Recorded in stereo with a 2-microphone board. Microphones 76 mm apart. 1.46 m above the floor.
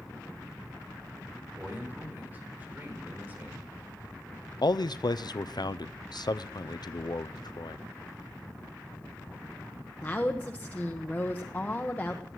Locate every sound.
1.6 s a man speaking: 25° right (ahead or behind), 5.5 m
4.6 s a man speaking: 70° left (ahead or behind), 0.6 m
10.0 s a woman speaking: 20° left (ahead or behind), 1.0 m